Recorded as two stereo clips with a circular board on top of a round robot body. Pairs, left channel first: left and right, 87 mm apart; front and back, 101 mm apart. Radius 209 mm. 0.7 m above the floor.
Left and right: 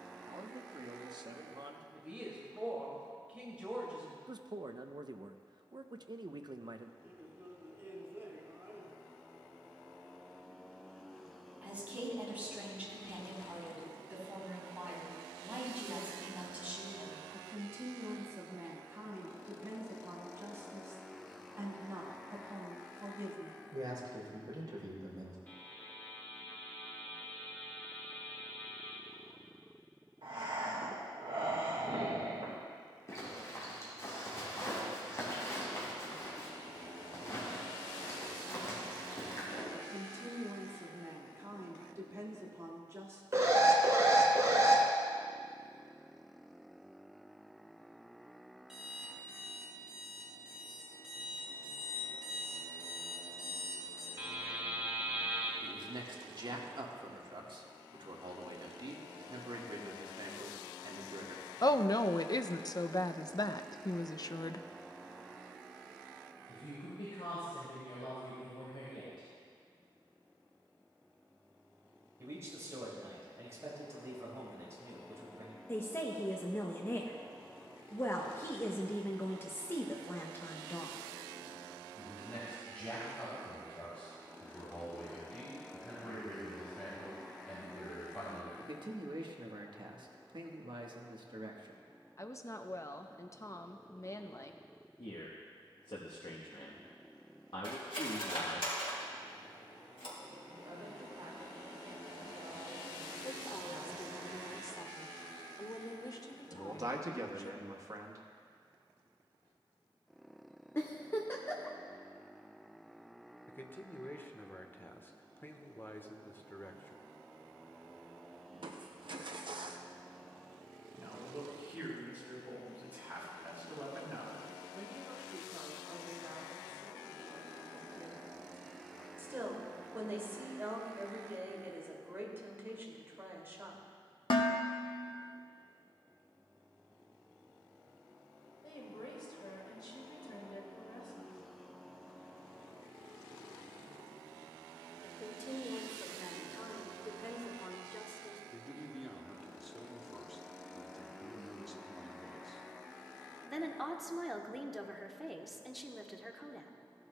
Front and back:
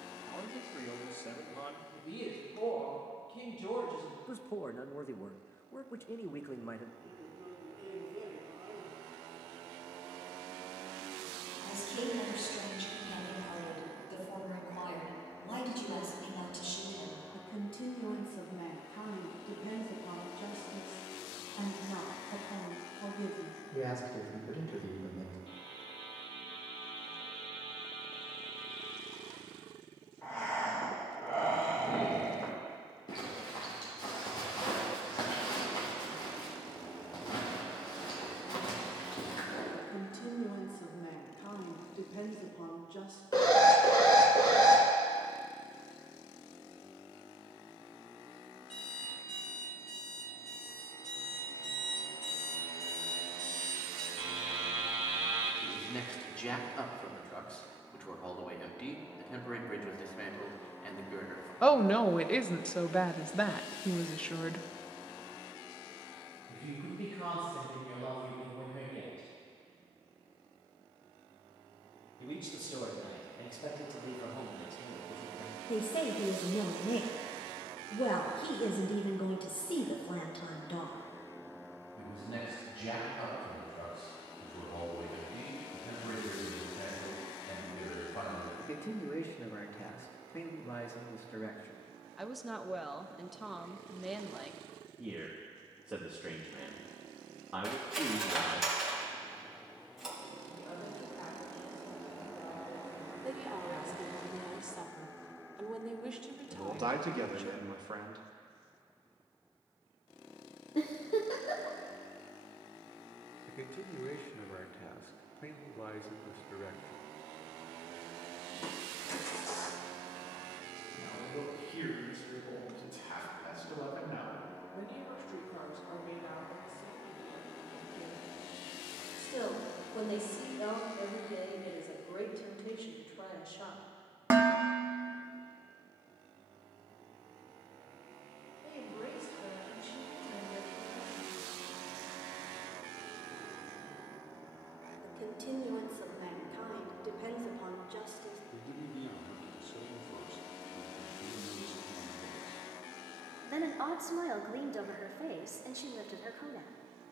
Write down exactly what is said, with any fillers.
Aren't the three of us seven, Hon? If he is poor, King George is... It was poor, an unworthy word. Work which any weakling might have... As King Letter Strange companion hearted, the former inquired, why did you ask me not to shoot him? The continuance of mankind depends upon justice, and not upon forgiveness. We asked if we could interview with it. Depends upon justice. He was next jacked up from the trucks, which were hauled away empty, the temporary bridge with his vandals, and the girder. Oh no, it isn't so bad as that, he was assured. If you would be constant in your love, you would win it. He reached the store at night and expected to leave for home the next morning. They say he is a millionaire. Well, he isn't even going to see the Flanton dog. He was next jacked up from the trucks, which were all the way empty, temporary and we were finally. The continuation of our task plainly lies in this direction. I was not well, and Tom, manlike. Here, said the strange man. I will choose that. And when they wished to retire, we'll die together then, my friend. The continuation of our task plainly lies in this direction. Now look here, Mister Holmes, it's half past eleven now. When you must become only now. Still, when they see elk every day, it is a great temptation to try a shot. They embraced her and she returned their The continuance of mankind depends upon justice. Then an odd smile gleamed over her face, and she lifted her kodak.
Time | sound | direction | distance
0.3 | a man speaking | 65° right | 1.2 m
1.9 | a woman speaking | 15° right | 2 m
4.3 | a man speaking | 65° right | 0.7 m
7.0 | a man speaking | 145° right | 1.9 m
11.6 | a woman speaking | 15° right | 3.5 m
17.3 | a woman speaking | 30° right | 1.7 m
23.7 | a man speaking | 55° right | 3 m
25.5 | a buzzer | 20° left | 3 m
30.2 | breathing | 70° right | 1.6 m
33.1 | a zipper | 40° left | 3.5 m
39.7 | a woman speaking | 35° right | 2 m
43.3 | an alarm | 40° right | 2.5 m
48.7 | an alarm clock | 5° right | 4 m
54.2 | a buzzer | 155° right | 1.5 m
55.6 | a man speaking | 80° right | 1.6 m
61.6 | a woman speaking | 75° left | 0.6 m
66.5 | a woman speaking | 70° left | 4 m
72.2 | a man speaking | 35° right | 4 m
75.7 | a woman speaking | 30° left | 1.0 m
82.0 | a man speaking | 15° left | 3 m
88.6 | a man speaking | 65° right | 1.4 m
92.2 | a woman speaking | 90° left | 0.8 m
95.0 | a man speaking | 100° left | 1.2 m
97.6 | cutlery clinking | 90° left | 3.5 m
100.5 | a woman speaking | 60° right | 2 m
103.2 | a woman speaking | 100° left | 1.4 m
106.5 | a man speaking | 135° right | 1.2 m
110.8 | a giggle | 30° left | 0.7 m
113.5 | a man speaking | 50° left | 1.2 m
118.5 | crushing | 65° right | 0.7 m
121.0 | a man speaking | 20° right | 4 m
124.7 | a woman speaking | 25° right | 2 m
129.2 | a woman speaking | 25° right | 2.5 m
134.3 | dishes clattering | 110° left | 0.8 m
138.6 | a woman speaking | 60° left | 3.5 m
145.0 | a woman speaking | 150° left | 1.9 m
148.5 | a man speaking | straight ahead | 1.5 m
153.4 | a woman speaking | straight behind | 1.1 m